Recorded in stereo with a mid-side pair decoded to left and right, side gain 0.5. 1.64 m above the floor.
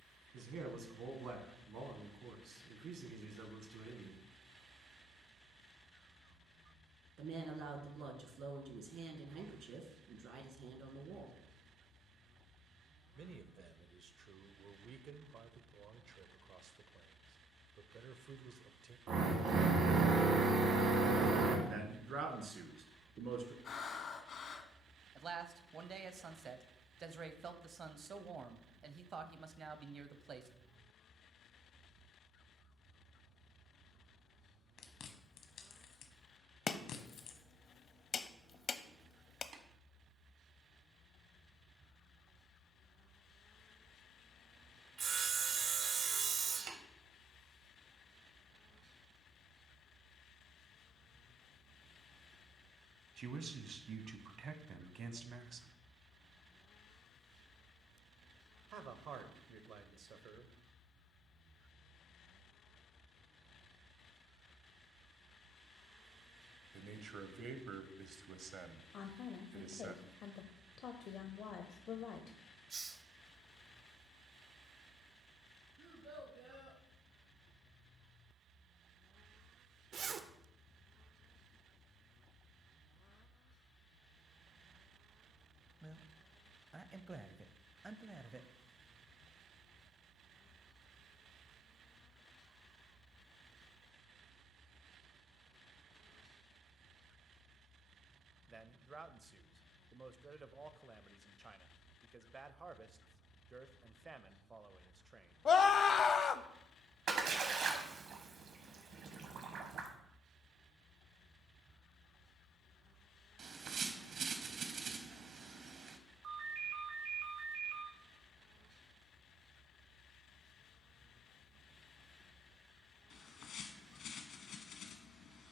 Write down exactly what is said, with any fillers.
His hair was coal-black, long and coarse, increasing his resemblance to an Indian. The man allowed the blood to flow into his hand and handkerchief and dried his hand on the wall. Many of them, it is true, were weakened by the long trip across the plains, but better food was obtained. Then drought ensues. The most. At last, one day at sunset, Desiree felt the sun so warm that he thought he must now be near the place. She wishes you to protect them against Maxim. Have a heart, replied the sufferer. The nature of vapor is to ascend. Ahana and Ted and the Tatu young wives were right. You go, girl. Well, I am glad of it. I'm glad of it. Then drought ensues, the most dreaded of all calamities in China, because bad harvests, dearth, and famine follow in its train. Ah!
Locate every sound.
0.3 s a man speaking: 70° right, 1.5 m
7.2 s a woman speaking: 65° right, 1.6 m
13.2 s a man speaking: 60° right, 0.7 m
19.1 s a drill: 70° right, 1.5 m
21.7 s a man speaking: 65° right, 1.5 m
23.6 s breathing: 55° left, 0.8 m
25.1 s a man speaking: 45° right, 0.7 m
34.8 s chewing: 70° left, 0.9 m
36.7 s chopping: 40° left, 0.6 m
39.5 s tapping: 55° right, 1.0 m
45.0 s sawing: 55° right, 0.6 m
46.7 s tapping: 65° right, 1.0 m
53.2 s a man speaking: 50° right, 0.9 m
58.7 s a man speaking: 65° right, 0.8 m
66.7 s a man speaking: 55° right, 0.8 m
68.9 s a woman speaking: 55° left, 0.6 m
72.7 s a hiss: 35° right, 0.6 m
75.8 s a child speaking: 65° right, 1.5 m
79.9 s a zipper: 60° right, 0.6 m
85.8 s a man speaking: 25° right, 0.5 m
98.5 s a man speaking: 30° right, 0.5 m
105.5 s a scream: 45° left, 0.6 m
107.1 s a splash: 65° right, 1.2 m
113.4 s a bird: 60° right, 1.0 m
116.2 s a ringtone: 70° right, 1.7 m
123.1 s a bird: 70° left, 1.0 m